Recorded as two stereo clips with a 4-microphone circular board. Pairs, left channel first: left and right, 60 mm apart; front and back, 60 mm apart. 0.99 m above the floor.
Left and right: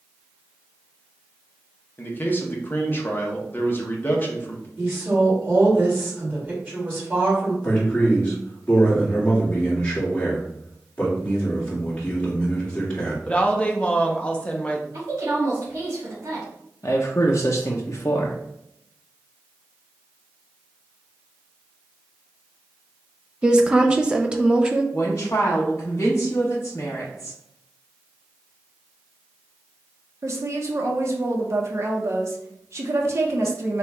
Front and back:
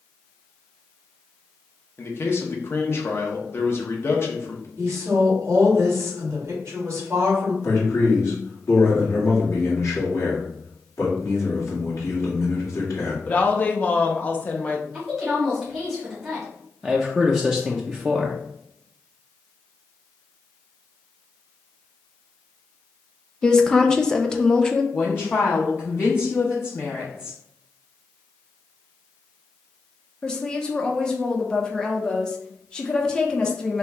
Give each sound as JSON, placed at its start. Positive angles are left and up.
{"t": 2.0, "sound": "a man speaking", "azimuth_deg": 40, "distance_m": 1.1}
{"t": 4.8, "sound": "a woman speaking", "azimuth_deg": -145, "distance_m": 2.5}
{"t": 7.6, "sound": "a man speaking", "azimuth_deg": 25, "distance_m": 2.0}
{"t": 13.3, "sound": "a woman speaking", "azimuth_deg": 35, "distance_m": 0.7}
{"t": 14.9, "sound": "a woman speaking", "azimuth_deg": -105, "distance_m": 1.8}
{"t": 16.8, "sound": "a man speaking", "azimuth_deg": 90, "distance_m": 0.6}
{"t": 23.4, "sound": "a woman speaking", "azimuth_deg": -55, "distance_m": 0.5}
{"t": 24.9, "sound": "a woman speaking", "azimuth_deg": 50, "distance_m": 0.8}
{"t": 30.2, "sound": "a woman speaking", "azimuth_deg": -75, "distance_m": 0.9}